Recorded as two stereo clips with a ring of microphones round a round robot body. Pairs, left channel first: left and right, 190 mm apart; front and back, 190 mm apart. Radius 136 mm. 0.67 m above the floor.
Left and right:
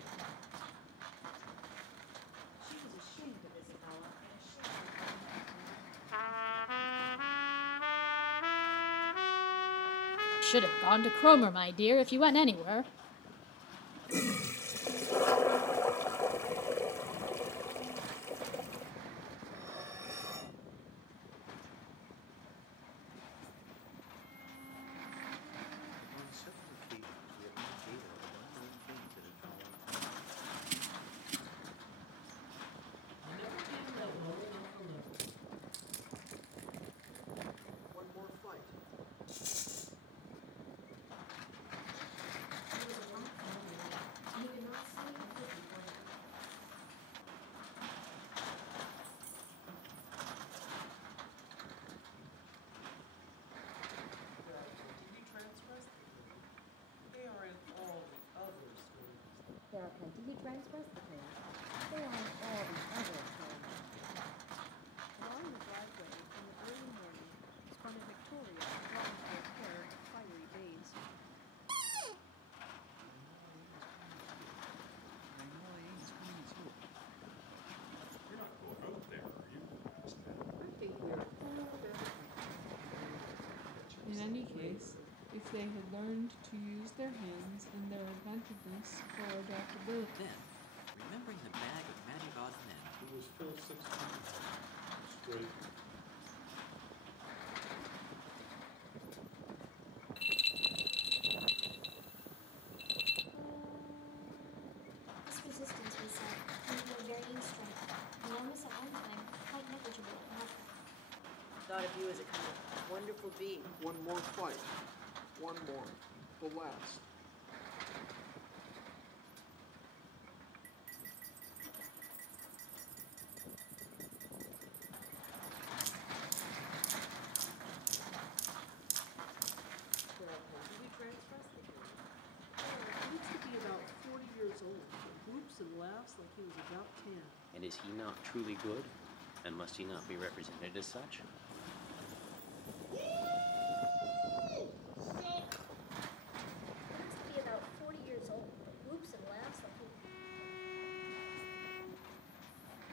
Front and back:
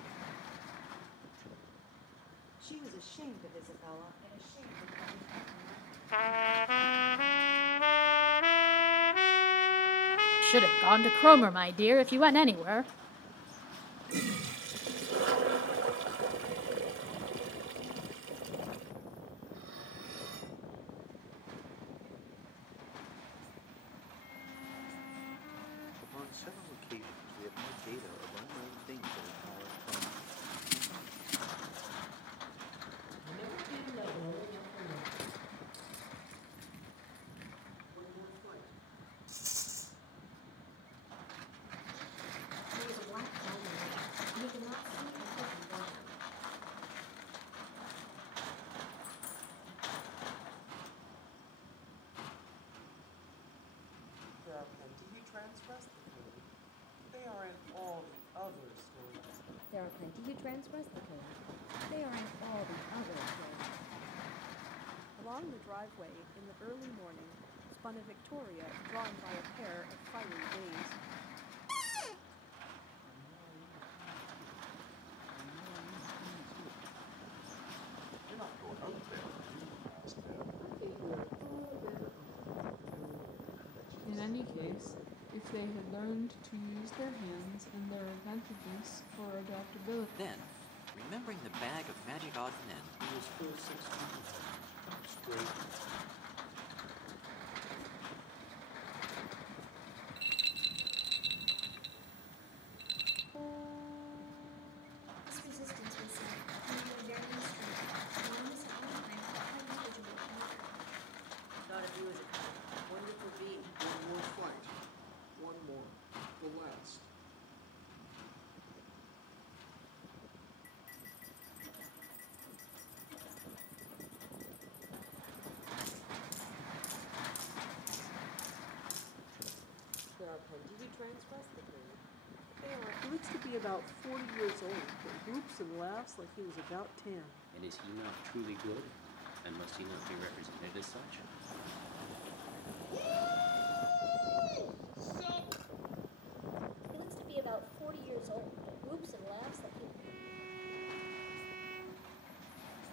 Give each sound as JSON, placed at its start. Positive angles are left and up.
{"t": 2.6, "sound": "a woman speaking", "azimuth_deg": 60, "distance_m": 1.6}
{"t": 6.1, "sound": "a trumpet", "azimuth_deg": 55, "distance_m": 0.6}
{"t": 10.4, "sound": "a woman speaking", "azimuth_deg": 110, "distance_m": 0.7}
{"t": 14.1, "sound": "a toilet flushing", "azimuth_deg": 165, "distance_m": 1.0}
{"t": 19.5, "sound": "dishes clattering", "azimuth_deg": -165, "distance_m": 2.0}
{"t": 24.2, "sound": "a violin", "azimuth_deg": -30, "distance_m": 0.9}
{"t": 26.0, "sound": "a man speaking", "azimuth_deg": 80, "distance_m": 1.7}
{"t": 29.9, "sound": "a bird", "azimuth_deg": -40, "distance_m": 0.7}
{"t": 33.2, "sound": "a woman speaking", "azimuth_deg": -70, "distance_m": 8.5}
{"t": 35.1, "sound": "crushing", "azimuth_deg": -95, "distance_m": 3.5}
{"t": 37.9, "sound": "a woman speaking", "azimuth_deg": 165, "distance_m": 8.0}
{"t": 39.3, "sound": "a rattle", "azimuth_deg": 105, "distance_m": 3.0}
{"t": 42.8, "sound": "a woman speaking", "azimuth_deg": 85, "distance_m": 6.5}
{"t": 48.9, "sound": "keys jangling", "azimuth_deg": -40, "distance_m": 4.0}
{"t": 54.5, "sound": "a woman speaking", "azimuth_deg": 105, "distance_m": 4.0}
{"t": 59.7, "sound": "a woman speaking", "azimuth_deg": -20, "distance_m": 1.0}
{"t": 65.2, "sound": "a woman speaking", "azimuth_deg": 100, "distance_m": 1.0}
{"t": 71.7, "sound": "a cupboard door", "azimuth_deg": -85, "distance_m": 0.6}
{"t": 73.0, "sound": "a man speaking", "azimuth_deg": -100, "distance_m": 4.0}
{"t": 75.3, "sound": "a man speaking", "azimuth_deg": -85, "distance_m": 0.7}
{"t": 78.3, "sound": "a man speaking", "azimuth_deg": 110, "distance_m": 4.5}
{"t": 80.6, "sound": "a woman speaking", "azimuth_deg": -105, "distance_m": 2.5}
{"t": 84.0, "sound": "a woman speaking", "azimuth_deg": -55, "distance_m": 1.0}
{"t": 90.2, "sound": "a man speaking", "azimuth_deg": 90, "distance_m": 1.4}
{"t": 93.0, "sound": "a man speaking", "azimuth_deg": -30, "distance_m": 2.5}
{"t": 95.9, "sound": "a whoosh", "azimuth_deg": 0, "distance_m": 1.6}
{"t": 100.2, "sound": "a rattle", "azimuth_deg": 150, "distance_m": 1.0}
{"t": 103.3, "sound": "a piano", "azimuth_deg": 85, "distance_m": 10.0}
{"t": 105.2, "sound": "a woman speaking", "azimuth_deg": 150, "distance_m": 5.0}
{"t": 111.6, "sound": "a woman speaking", "azimuth_deg": 180, "distance_m": 2.0}
{"t": 113.8, "sound": "a woman speaking", "azimuth_deg": 175, "distance_m": 2.0}
{"t": 120.6, "sound": "cutlery clinking", "azimuth_deg": -60, "distance_m": 0.8}
{"t": 125.8, "sound": "dripping", "azimuth_deg": -85, "distance_m": 1.7}
{"t": 130.2, "sound": "a woman speaking", "azimuth_deg": 115, "distance_m": 1.8}
{"t": 133.0, "sound": "a woman speaking", "azimuth_deg": 75, "distance_m": 1.3}
{"t": 137.5, "sound": "a man speaking", "azimuth_deg": 175, "distance_m": 1.0}
{"t": 141.5, "sound": "boiling", "azimuth_deg": 100, "distance_m": 5.0}
{"t": 142.9, "sound": "a shout", "azimuth_deg": -35, "distance_m": 2.0}
{"t": 145.5, "sound": "tapping", "azimuth_deg": 115, "distance_m": 4.5}
{"t": 146.9, "sound": "a woman speaking", "azimuth_deg": 120, "distance_m": 3.0}
{"t": 150.0, "sound": "a violin", "azimuth_deg": 130, "distance_m": 0.6}